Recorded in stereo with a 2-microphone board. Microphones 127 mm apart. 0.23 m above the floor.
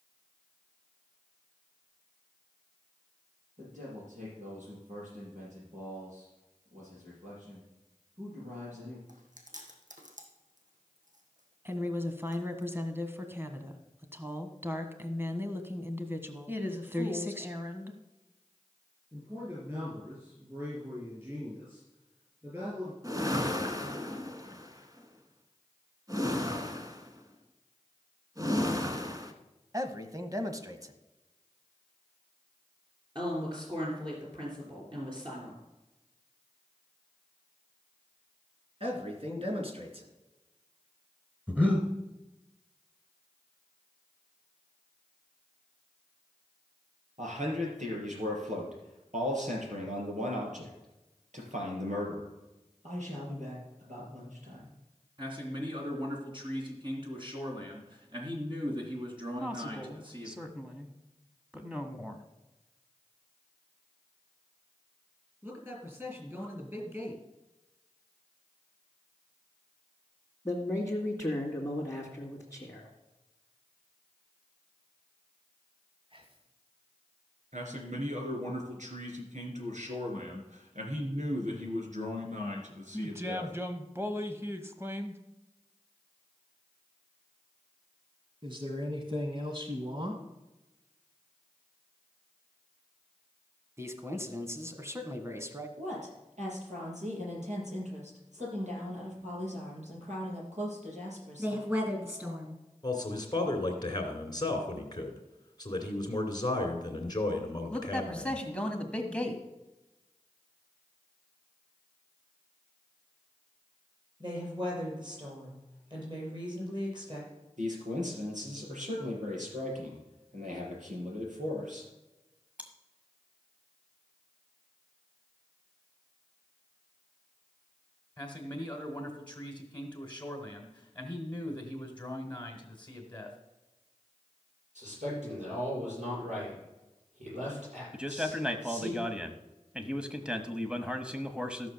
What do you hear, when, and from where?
3.6 s a man speaking: 70° right (ahead or behind), 6.5 m
9.1 s chewing: 85° right, 2.0 m
11.7 s a woman speaking: 15° right (ahead or behind), 1.4 m
16.5 s a woman speaking: 15° right (ahead or behind), 1.6 m
19.1 s a man speaking: 25° right (ahead or behind), 5.5 m
23.0 s a whoosh: 30° right (ahead or behind), 1.2 m
29.7 s a man speaking: 25° right (ahead or behind), 1.0 m
33.1 s a woman speaking: 35° right (ahead or behind), 3 m
38.8 s a man speaking: 50° right (ahead or behind), 3 m
41.5 s breathing: 10° right (ahead or behind), 1.9 m
47.2 s a man speaking: 70° right (ahead or behind), 4.5 m
52.8 s a man speaking: 70° right (ahead or behind), 6 m
55.2 s a man speaking: 40° right (ahead or behind), 3 m
59.4 s a woman speaking: 10° right (ahead or behind), 1.2 m
65.4 s a man speaking: 20° right (ahead or behind), 3.5 m
70.5 s a man speaking: 20° left (ahead or behind), 2 m
76.1 s whispering: 45° right (ahead or behind), 1.7 m
77.5 s a man speaking: 70° right (ahead or behind), 3 m
82.9 s a man speaking: 20° right (ahead or behind), 1.1 m
88.4 s a man speaking: 40° right (ahead or behind), 1.5 m
93.8 s a man speaking: 20° right (ahead or behind), 1.5 m
95.8 s a woman speaking: 65° right (ahead or behind), 5 m
101.4 s a woman speaking: 20° right (ahead or behind), 3.5 m
102.8 s a man speaking: 35° left (ahead or behind), 2.5 m
107.7 s a man speaking: 10° left (ahead or behind), 1.7 m
114.2 s a woman speaking: 40° right (ahead or behind), 6 m
117.6 s a man speaking: 75° right (ahead or behind), 5 m
122.6 s chewing: 10° right (ahead or behind), 1.5 m
128.2 s a man speaking: 15° left (ahead or behind), 1.6 m
134.8 s a man speaking: 70° right (ahead or behind), 7.5 m
137.9 s a man speaking: 10° right (ahead or behind), 1.1 m